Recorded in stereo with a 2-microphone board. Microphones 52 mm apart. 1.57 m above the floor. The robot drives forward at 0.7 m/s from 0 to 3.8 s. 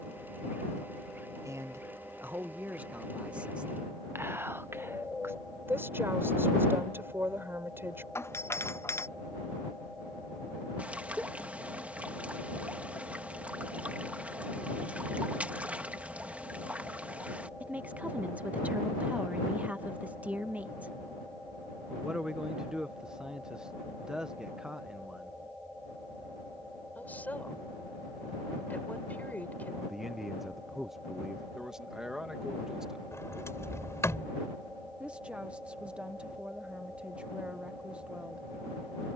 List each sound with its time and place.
1.4 s a man speaking: 70° right (ahead or behind); by 4.0 s 20° right (ahead or behind)
4.2 s whispering: 50° right (ahead or behind)
5.7 s a woman speaking: 45° right (ahead or behind)
8.2 s a doorbell: 55° left (ahead or behind)
10.8 s a bird: 25° right (ahead or behind)
17.6 s a woman speaking: 30° right (ahead or behind)
21.9 s a man speaking: 15° right (ahead or behind)
26.9 s a woman speaking: 30° left (ahead or behind)
29.8 s a man speaking: 5° right (ahead or behind)
31.6 s a man speaking: 10° right (ahead or behind)
33.1 s a sliding door: 65° left (ahead or behind)
35.0 s a woman speaking: 20° right (ahead or behind)